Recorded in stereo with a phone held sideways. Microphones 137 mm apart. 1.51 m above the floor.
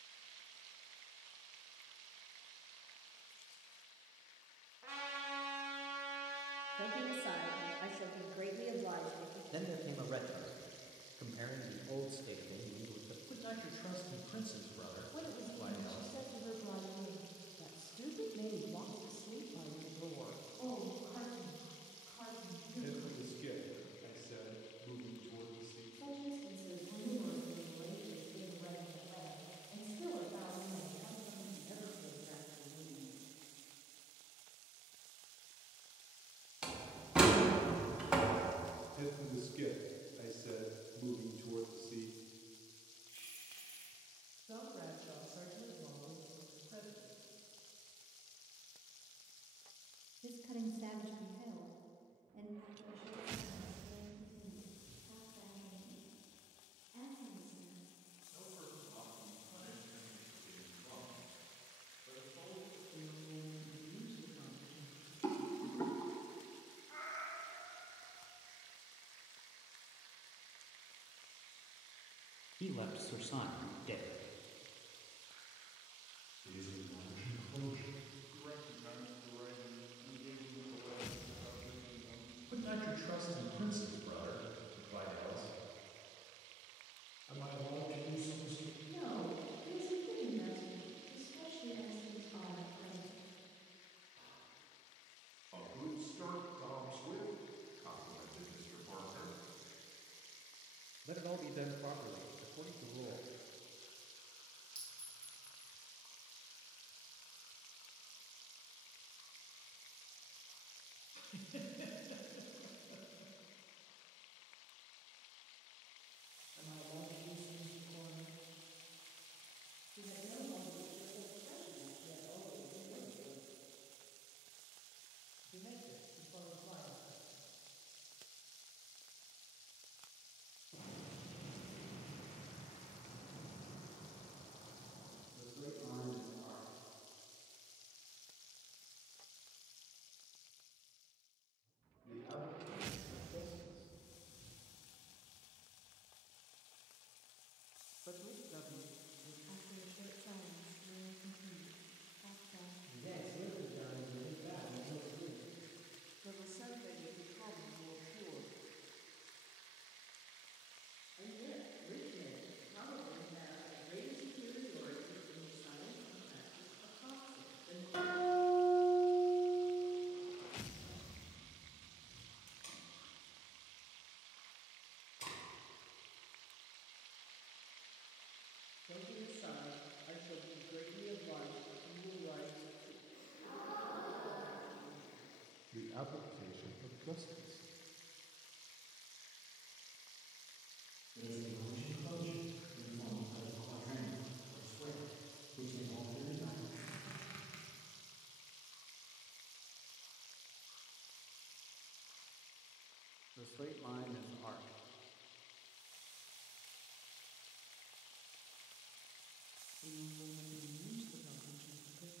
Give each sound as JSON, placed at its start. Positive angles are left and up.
{"t": 4.8, "sound": "a trumpet", "side_deg": -20, "distance_m": 1.2}
{"t": 6.8, "sound": "a woman speaking", "side_deg": -60, "distance_m": 0.6}
{"t": 9.5, "sound": "a man speaking", "side_deg": -35, "distance_m": 0.6}
{"t": 13.3, "sound": "a man speaking", "side_deg": 35, "distance_m": 0.8}
{"t": 15.1, "sound": "a woman speaking", "side_deg": 30, "distance_m": 0.7}
{"t": 20.6, "sound": "a woman speaking", "side_deg": 20, "distance_m": 2.5}
{"t": 22.8, "sound": "a man speaking", "side_deg": 70, "distance_m": 0.9}
{"t": 25.9, "sound": "a woman speaking", "side_deg": 30, "distance_m": 2.0}
{"t": 31.2, "sound": "a woman speaking", "side_deg": 75, "distance_m": 1.5}
{"t": 36.6, "sound": "a door slam", "side_deg": -5, "distance_m": 0.9}
{"t": 39.0, "sound": "a man speaking", "side_deg": -85, "distance_m": 0.9}
{"t": 43.1, "sound": "keys jangling", "side_deg": 20, "distance_m": 1.2}
{"t": 44.5, "sound": "a woman speaking", "side_deg": -30, "distance_m": 1.2}
{"t": 50.2, "sound": "a woman speaking", "side_deg": -60, "distance_m": 0.7}
{"t": 52.6, "sound": "a woman speaking", "side_deg": -50, "distance_m": 1.7}
{"t": 58.3, "sound": "a man speaking", "side_deg": 30, "distance_m": 1.4}
{"t": 62.9, "sound": "a woman speaking", "side_deg": 65, "distance_m": 1.7}
{"t": 65.2, "sound": "a rattle", "side_deg": 20, "distance_m": 0.7}
{"t": 66.9, "sound": "a cat meowing", "side_deg": 25, "distance_m": 0.7}
{"t": 72.6, "sound": "a man speaking", "side_deg": 50, "distance_m": 0.5}
{"t": 76.4, "sound": "a man speaking", "side_deg": 35, "distance_m": 2.0}
{"t": 78.3, "sound": "a man speaking", "side_deg": -15, "distance_m": 0.9}
{"t": 82.5, "sound": "a man speaking", "side_deg": -75, "distance_m": 1.3}
{"t": 87.3, "sound": "a man speaking", "side_deg": 25, "distance_m": 2.0}
{"t": 88.8, "sound": "a woman speaking", "side_deg": 20, "distance_m": 2.0}
{"t": 94.2, "sound": "whispering", "side_deg": -70, "distance_m": 1.1}
{"t": 95.5, "sound": "a man speaking", "side_deg": -10, "distance_m": 1.5}
{"t": 101.0, "sound": "a man speaking", "side_deg": -65, "distance_m": 0.5}
{"t": 104.8, "sound": "a clink", "side_deg": 35, "distance_m": 1.7}
{"t": 111.2, "sound": "a giggle", "side_deg": 60, "distance_m": 0.7}
{"t": 116.5, "sound": "a man speaking", "side_deg": -40, "distance_m": 2.0}
{"t": 120.0, "sound": "a woman speaking", "side_deg": 85, "distance_m": 1.5}
{"t": 125.5, "sound": "a man speaking", "side_deg": 55, "distance_m": 1.2}
{"t": 130.7, "sound": "an explosion", "side_deg": 50, "distance_m": 0.6}
{"t": 135.3, "sound": "a man speaking", "side_deg": -30, "distance_m": 2.5}
{"t": 142.0, "sound": "a man speaking", "side_deg": 55, "distance_m": 2.5}
{"t": 148.1, "sound": "a woman speaking", "side_deg": 35, "distance_m": 0.6}
{"t": 149.5, "sound": "a woman speaking", "side_deg": 35, "distance_m": 0.7}
{"t": 152.9, "sound": "a man speaking", "side_deg": -85, "distance_m": 1.2}
{"t": 156.2, "sound": "a woman speaking", "side_deg": -15, "distance_m": 0.8}
{"t": 161.2, "sound": "a woman speaking", "side_deg": 45, "distance_m": 1.9}
{"t": 167.9, "sound": "a guitar", "side_deg": 55, "distance_m": 1.4}
{"t": 172.5, "sound": "tape being pulled", "side_deg": 60, "distance_m": 1.0}
{"t": 178.9, "sound": "a woman speaking", "side_deg": 65, "distance_m": 0.8}
{"t": 183.1, "sound": "a gasp", "side_deg": 75, "distance_m": 0.7}
{"t": 185.7, "sound": "a man speaking", "side_deg": -30, "distance_m": 0.5}
{"t": 191.2, "sound": "a man speaking", "side_deg": 25, "distance_m": 1.7}
{"t": 196.7, "sound": "a squeak", "side_deg": 20, "distance_m": 0.7}
{"t": 203.4, "sound": "a man speaking", "side_deg": 15, "distance_m": 0.5}
{"t": 209.8, "sound": "a woman speaking", "side_deg": -50, "distance_m": 0.6}